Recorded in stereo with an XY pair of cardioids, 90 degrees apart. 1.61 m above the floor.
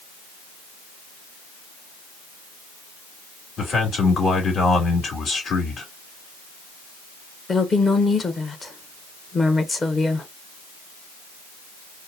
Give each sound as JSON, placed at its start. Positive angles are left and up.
{"t": 3.6, "sound": "a man speaking", "azimuth_deg": 60, "distance_m": 3.0}
{"t": 7.5, "sound": "a woman speaking", "azimuth_deg": 40, "distance_m": 1.4}